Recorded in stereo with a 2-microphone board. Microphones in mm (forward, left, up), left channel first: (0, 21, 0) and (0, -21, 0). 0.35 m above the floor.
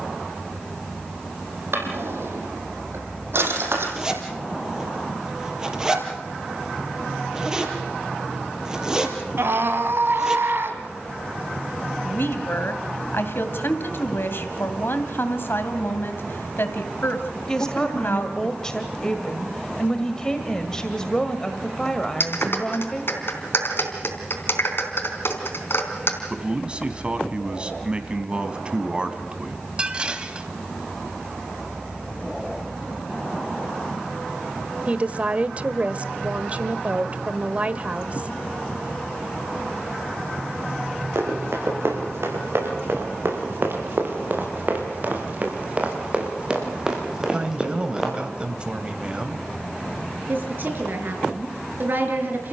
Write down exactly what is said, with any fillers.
Weaver, I feel tempted to wish for one homicidal moment that the earth He has gotten out old checked apron, and when he came in, she was rolling up the fire irons in brown paper. But Lucy thought he was making love too ardently. He decided to risk launching a boat from the lighthouse. Fine gentleman got them for me, ma'am. His particular happening, the writer had appeared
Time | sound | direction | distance
1.7 | a drawer | 70° right (ahead or behind) | 4 m
4.0 | a zipper | 15° right (ahead or behind) | 3.5 m
9.4 | a scream | 60° right (ahead or behind) | 3 m
12.0 | a woman speaking | 60° left (ahead or behind) | 2.5 m
17.5 | a woman speaking | 15° left (ahead or behind) | 1.7 m
22.2 | a clap | 60° left (ahead or behind) | 3.5 m
26.3 | a man speaking | 25° right (ahead or behind) | 2 m
29.8 | dishes clattering | 25° right (ahead or behind) | 1.5 m
34.9 | a woman speaking | 30° right (ahead or behind) | 1.1 m
41.1 | running footsteps | 85° right | 7 m
47.2 | a man speaking | 25° right (ahead or behind) | 1.8 m
50.3 | a woman speaking | 55° right (ahead or behind) | 5 m